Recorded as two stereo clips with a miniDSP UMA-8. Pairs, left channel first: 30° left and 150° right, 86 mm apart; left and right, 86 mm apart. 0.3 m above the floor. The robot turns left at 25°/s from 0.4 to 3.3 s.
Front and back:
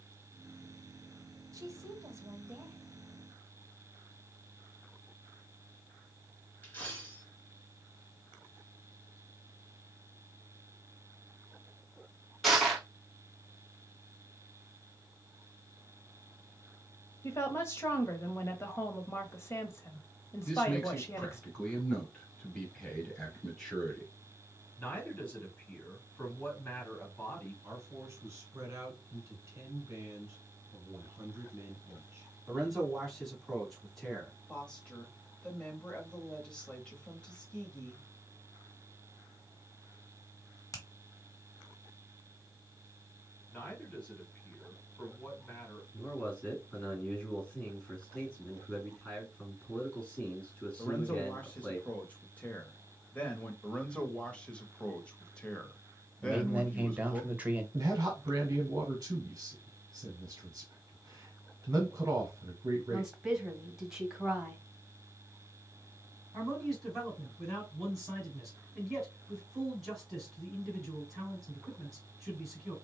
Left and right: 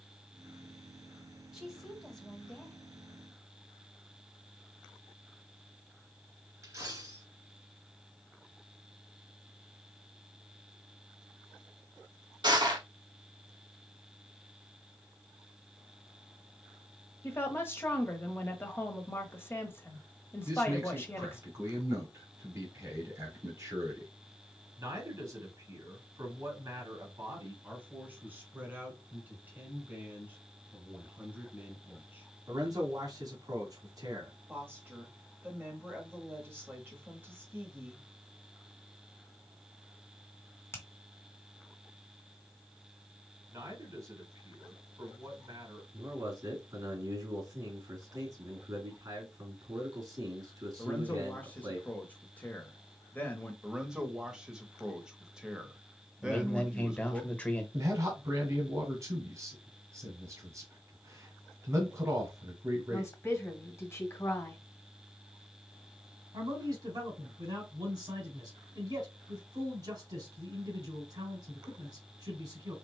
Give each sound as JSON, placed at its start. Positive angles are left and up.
{"t": 1.5, "sound": "a woman speaking", "azimuth_deg": -175, "distance_m": 1.2}
{"t": 6.6, "sound": "a dropped coin", "azimuth_deg": -40, "distance_m": 1.9}
{"t": 12.4, "sound": "crushing", "azimuth_deg": -60, "distance_m": 2.0}
{"t": 17.2, "sound": "a woman speaking", "azimuth_deg": 55, "distance_m": 1.1}
{"t": 20.4, "sound": "a man speaking", "azimuth_deg": -55, "distance_m": 2.0}
{"t": 24.8, "sound": "a man speaking", "azimuth_deg": -45, "distance_m": 2.0}
{"t": 27.6, "sound": "a man speaking", "azimuth_deg": -135, "distance_m": 1.6}
{"t": 32.5, "sound": "a man speaking", "azimuth_deg": -55, "distance_m": 1.9}
{"t": 34.5, "sound": "a woman speaking", "azimuth_deg": -45, "distance_m": 1.3}
{"t": 40.7, "sound": "a finger snap", "azimuth_deg": 45, "distance_m": 1.3}
{"t": 43.5, "sound": "a man speaking", "azimuth_deg": -45, "distance_m": 2.5}
{"t": 45.9, "sound": "a man speaking", "azimuth_deg": -50, "distance_m": 3.0}
{"t": 50.8, "sound": "a man speaking", "azimuth_deg": 60, "distance_m": 0.9}
{"t": 53.6, "sound": "a man speaking", "azimuth_deg": -25, "distance_m": 0.9}
{"t": 56.2, "sound": "a man speaking", "azimuth_deg": 150, "distance_m": 1.1}
{"t": 57.7, "sound": "a man speaking", "azimuth_deg": -115, "distance_m": 1.3}
{"t": 62.9, "sound": "a woman speaking", "azimuth_deg": 130, "distance_m": 1.8}
{"t": 66.3, "sound": "a man speaking", "azimuth_deg": -60, "distance_m": 3.0}